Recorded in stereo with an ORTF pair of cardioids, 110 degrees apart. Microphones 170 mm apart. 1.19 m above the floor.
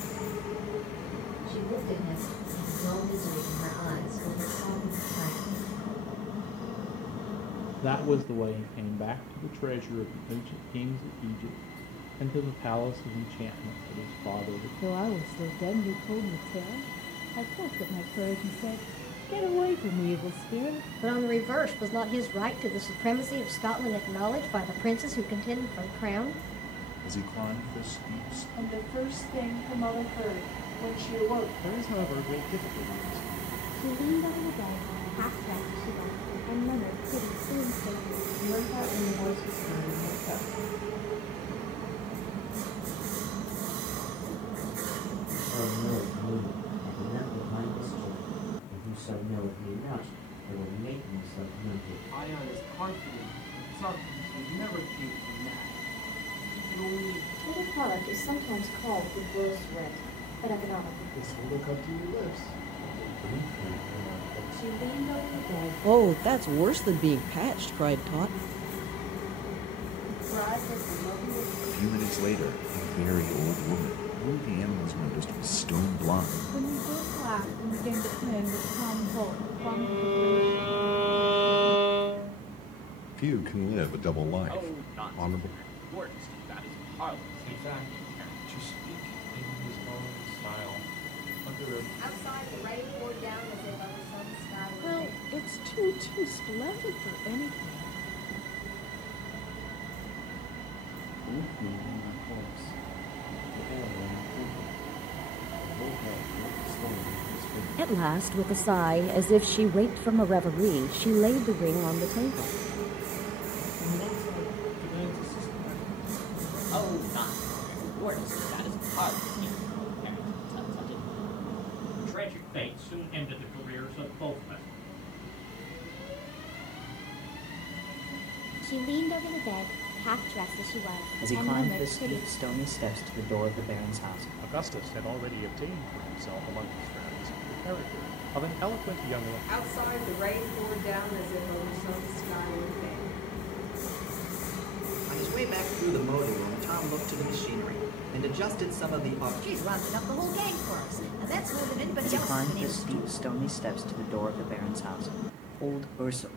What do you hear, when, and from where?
1.4 s a woman speaking: 60° left, 6.5 m
7.8 s a man speaking: 45° left, 0.9 m
14.8 s a woman speaking: 35° left, 0.7 m
21.0 s a woman speaking: 5° right, 1.6 m
27.0 s a man speaking: 50° left, 1.7 m
28.6 s a woman speaking: 25° left, 10 m
31.6 s a man speaking: 50° left, 1.4 m
33.8 s a woman speaking: 55° left, 1.4 m
38.4 s a woman speaking: 15° left, 8 m
45.3 s a man speaking: 45° left, 6.5 m
52.1 s a man speaking: 25° left, 7 m
57.3 s a woman speaking: 40° left, 4 m
61.1 s a man speaking: 60° left, 4.5 m
63.2 s a man speaking: 10° left, 6 m
64.5 s a woman speaking: 15° left, 4.5 m
65.8 s a woman speaking: 35° right, 0.5 m
70.1 s a woman speaking: 30° left, 3.5 m
71.6 s a man speaking: 55° left, 1.1 m
76.5 s a woman speaking: 10° right, 1.6 m
79.6 s a violin: 40° left, 6.5 m
83.2 s a man speaking: 60° left, 1.1 m
84.5 s a man speaking: 5° right, 2 m
87.5 s a man speaking: 35° left, 4 m
92.0 s a woman speaking: 50° left, 6 m
94.8 s a woman speaking: 30° left, 0.9 m
101.3 s a man speaking: 60° left, 1.9 m
107.8 s a woman speaking: 10° right, 0.6 m
113.8 s a man speaking: 40° left, 7 m
116.7 s a man speaking: 35° left, 2.5 m
122.0 s a man speaking: 45° left, 10 m
128.6 s a woman speaking: 35° left, 1.1 m
131.2 s a man speaking: 40° right, 1.9 m
134.4 s a man speaking: 20° right, 0.8 m
139.5 s a woman speaking: 60° left, 4 m
145.1 s a man speaking: 60° right, 3 m
149.4 s a woman speaking: 65° right, 2.0 m
152.0 s a man speaking: 5° left, 1.8 m